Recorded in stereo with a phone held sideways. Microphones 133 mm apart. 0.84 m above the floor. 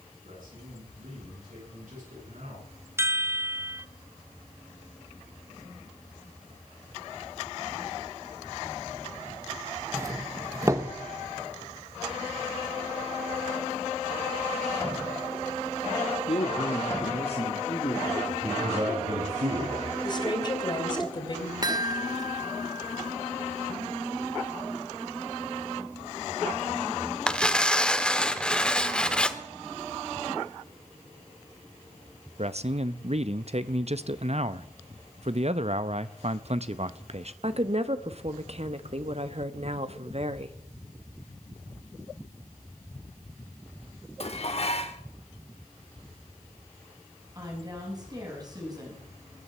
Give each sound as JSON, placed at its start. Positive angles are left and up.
{"t": 0.2, "sound": "a man speaking", "side_deg": -85, "distance_m": 10.0}
{"t": 3.0, "sound": "a chime", "side_deg": -20, "distance_m": 0.8}
{"t": 9.9, "sound": "a doorbell", "side_deg": -20, "distance_m": 1.0}
{"t": 16.3, "sound": "a man speaking", "side_deg": 50, "distance_m": 1.7}
{"t": 18.3, "sound": "a man speaking", "side_deg": -55, "distance_m": 4.5}
{"t": 20.0, "sound": "a woman speaking", "side_deg": 35, "distance_m": 3.0}
{"t": 21.6, "sound": "a chime", "side_deg": -30, "distance_m": 0.8}
{"t": 27.3, "sound": "tearing paper", "side_deg": 5, "distance_m": 1.0}
{"t": 32.4, "sound": "a man speaking", "side_deg": -50, "distance_m": 0.6}
{"t": 37.4, "sound": "a woman speaking", "side_deg": -50, "distance_m": 1.0}
{"t": 44.2, "sound": "dishes clattering", "side_deg": 50, "distance_m": 1.6}
{"t": 47.4, "sound": "a woman speaking", "side_deg": -30, "distance_m": 5.0}